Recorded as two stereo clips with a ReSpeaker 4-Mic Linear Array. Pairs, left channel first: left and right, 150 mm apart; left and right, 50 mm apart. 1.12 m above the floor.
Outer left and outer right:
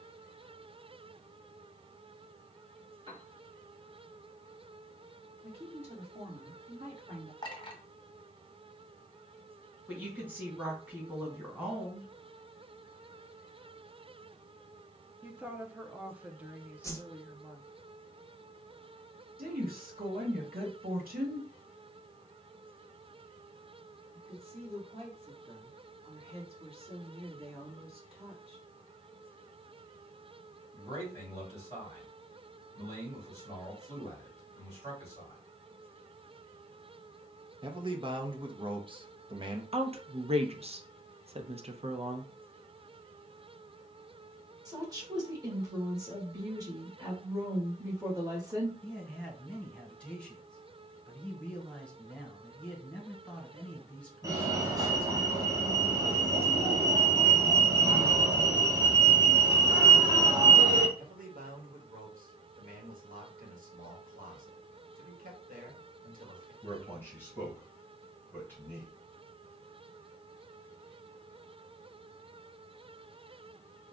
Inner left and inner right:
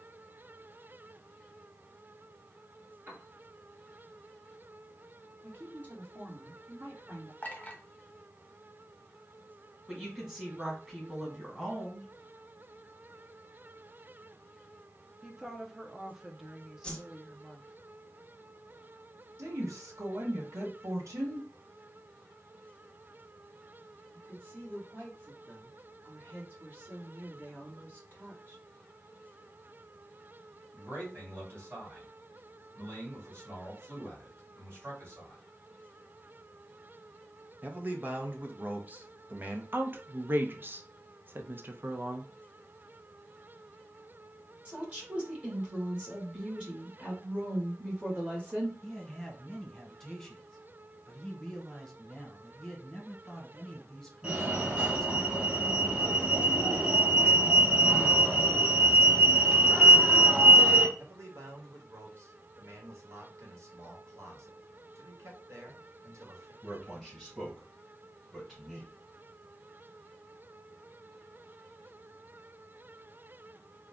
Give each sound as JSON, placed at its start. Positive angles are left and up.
{"t": 3.1, "sound": "a piano", "side_deg": -35, "distance_m": 1.7}
{"t": 5.4, "sound": "a woman speaking", "side_deg": -45, "distance_m": 2.0}
{"t": 7.4, "sound": "a clink", "side_deg": 30, "distance_m": 0.8}
{"t": 9.9, "sound": "a woman speaking", "side_deg": -10, "distance_m": 1.9}
{"t": 15.2, "sound": "a woman speaking", "side_deg": -10, "distance_m": 0.6}
{"t": 16.8, "sound": "a whoosh", "side_deg": 20, "distance_m": 0.7}
{"t": 19.4, "sound": "a woman speaking", "side_deg": -80, "distance_m": 1.3}
{"t": 24.1, "sound": "a woman speaking", "side_deg": -40, "distance_m": 1.9}
{"t": 30.7, "sound": "a man speaking", "side_deg": -50, "distance_m": 2.5}
{"t": 37.6, "sound": "a man speaking", "side_deg": -35, "distance_m": 0.7}
{"t": 39.7, "sound": "a woman speaking", "side_deg": -40, "distance_m": 0.6}
{"t": 44.6, "sound": "a woman speaking", "side_deg": -25, "distance_m": 1.9}
{"t": 48.8, "sound": "a man speaking", "side_deg": 10, "distance_m": 1.2}
{"t": 54.2, "sound": "a fire alarm", "side_deg": -20, "distance_m": 1.2}
{"t": 61.0, "sound": "a man speaking", "side_deg": -70, "distance_m": 1.4}
{"t": 66.6, "sound": "a man speaking", "side_deg": -15, "distance_m": 1.7}